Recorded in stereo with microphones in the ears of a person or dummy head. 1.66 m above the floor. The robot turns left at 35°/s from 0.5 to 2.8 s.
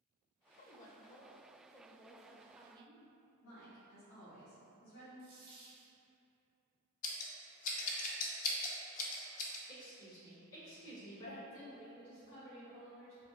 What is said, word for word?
Mike, as always, was rather... Excuse me, excuse me, but didn't we just cover your followers?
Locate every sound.
0.5 s a woman speaking: 55° left, 0.5 m; by 3.0 s 25° right, 0.5 m
3.4 s a woman speaking: 60° left (ahead or behind), 1.6 m
5.2 s a dropped coin: 30° right (ahead or behind), 1.6 m
7.0 s scissors: 40° left (ahead or behind), 0.5 m
9.7 s a woman speaking: 80° left, 1.9 m
11.5 s a woman speaking: 60° left (ahead or behind), 1.6 m